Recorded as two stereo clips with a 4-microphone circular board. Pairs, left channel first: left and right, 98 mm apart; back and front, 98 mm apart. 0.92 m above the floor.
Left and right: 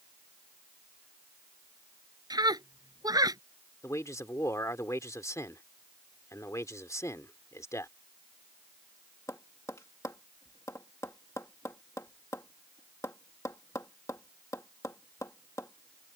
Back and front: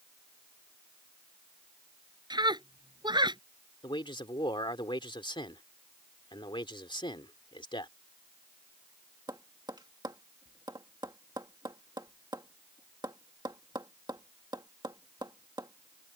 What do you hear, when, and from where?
2.3 s a scream: 40° right
3.8 s a man speaking: 150° left
9.3 s tapping: 35° left